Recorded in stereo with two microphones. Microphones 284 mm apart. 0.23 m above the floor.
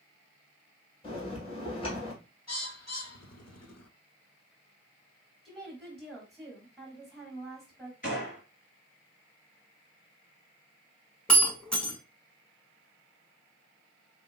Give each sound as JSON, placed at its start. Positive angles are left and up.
{"t": 1.0, "sound": "a bell", "side_deg": 20, "distance_m": 2.5}
{"t": 2.5, "sound": "a bird", "side_deg": 60, "distance_m": 0.7}
{"t": 5.5, "sound": "a woman speaking", "side_deg": 0, "distance_m": 1.7}
{"t": 8.0, "sound": "a gunshot", "side_deg": 30, "distance_m": 3.0}
{"t": 11.3, "sound": "breaking glass", "side_deg": 5, "distance_m": 1.2}